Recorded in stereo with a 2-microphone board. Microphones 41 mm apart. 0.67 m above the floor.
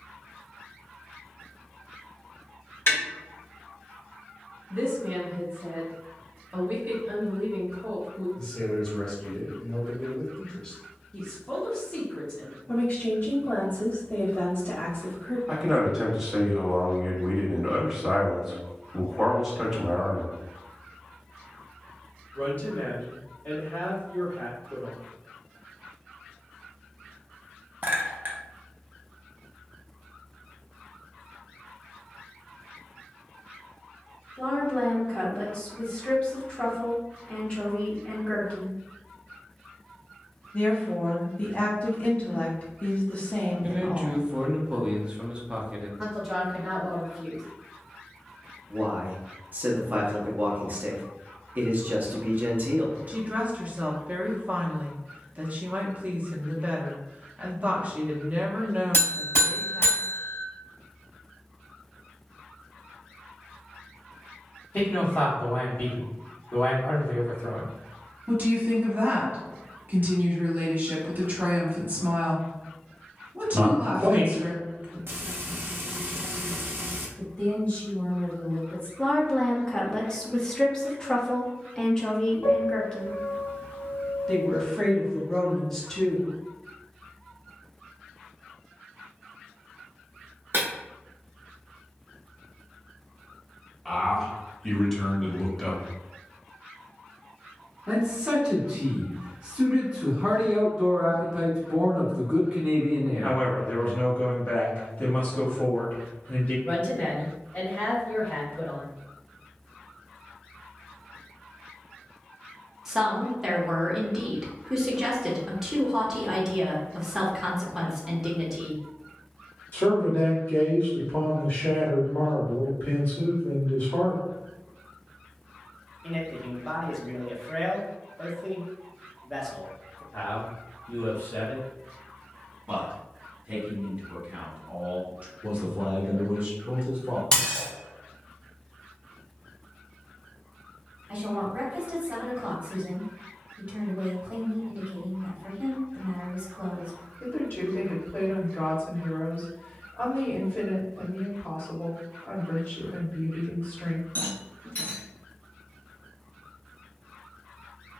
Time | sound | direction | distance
2.9 | tapping | 75° left (ahead or behind) | 1.7 m
4.7 | a woman speaking | 50° right (ahead or behind) | 1.0 m
8.4 | a man speaking | 15° left (ahead or behind) | 1.1 m
11.1 | a woman speaking | 20° left (ahead or behind) | 0.9 m
12.7 | a woman speaking | 50° left (ahead or behind) | 1.5 m
15.5 | a man speaking | 10° right (ahead or behind) | 1.1 m
22.4 | a woman speaking | 45° left (ahead or behind) | 1.4 m
27.8 | a clink | 45° right (ahead or behind) | 0.6 m
34.4 | a woman speaking | 30° left (ahead or behind) | 1.1 m
40.5 | a woman speaking | 30° left (ahead or behind) | 0.8 m
43.6 | a man speaking | 25° right (ahead or behind) | 0.6 m
46.0 | a woman speaking | 5° right (ahead or behind) | 1.2 m
48.7 | a man speaking | 45° right (ahead or behind) | 0.6 m
53.1 | a woman speaking | 35° right (ahead or behind) | 0.7 m
58.9 | a buzzer | 85° left | 1.8 m
64.7 | a man speaking | 55° left (ahead or behind) | 1.6 m
68.3 | a woman speaking | 50° right (ahead or behind) | 1.2 m
73.5 | a man speaking | 45° right (ahead or behind) | 1.0 m
75.1 | frying | 65° right (ahead or behind) | 0.5 m
77.2 | a woman speaking | 45° left (ahead or behind) | 1.3 m
79.0 | a woman speaking | 15° left (ahead or behind) | 0.6 m
82.4 | a piano | 55° left (ahead or behind) | 1.7 m
84.3 | a woman speaking | 15° left (ahead or behind) | 0.9 m
90.5 | breaking glass | 65° right (ahead or behind) | 0.8 m
93.8 | a man speaking | 5° left (ahead or behind) | 0.9 m
97.9 | a man speaking | 30° right (ahead or behind) | 1.1 m
103.2 | a man speaking | 40° left (ahead or behind) | 0.9 m
106.6 | a woman speaking | 45° left (ahead or behind) | 1.4 m
112.8 | a woman speaking | 10° right (ahead or behind) | 0.7 m
119.7 | a man speaking | 55° left (ahead or behind) | 1.3 m
126.0 | a man speaking | 5° left (ahead or behind) | 0.7 m
130.1 | a man speaking | 65° left (ahead or behind) | 1.1 m
132.7 | a man speaking | 40° right (ahead or behind) | 1.4 m
135.4 | a man speaking | 50° right (ahead or behind) | 1.3 m
137.3 | dishes clattering | 20° left (ahead or behind) | 1.0 m
141.1 | a woman speaking | 35° right (ahead or behind) | 1.2 m
147.2 | a woman speaking | 55° left (ahead or behind) | 1.2 m
154.2 | a rattle | 55° left (ahead or behind) | 1.5 m